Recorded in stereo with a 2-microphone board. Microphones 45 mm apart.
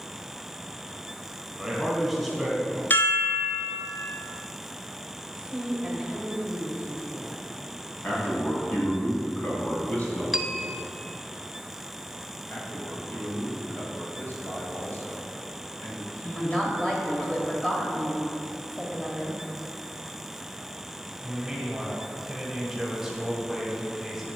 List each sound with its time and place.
1.6 s a man speaking: 5° left (ahead or behind), 1.9 m
2.9 s a chime: 50° left (ahead or behind), 0.6 m
5.3 s a woman speaking: 20° right (ahead or behind), 1.0 m
8.0 s a man speaking: 35° left (ahead or behind), 1.9 m
10.3 s a bell: centre (ahead or behind), 0.6 m
12.5 s a man speaking: 45° left (ahead or behind), 1.2 m
16.4 s a woman speaking: 15° left (ahead or behind), 0.9 m
21.2 s a man speaking: 5° right (ahead or behind), 1.4 m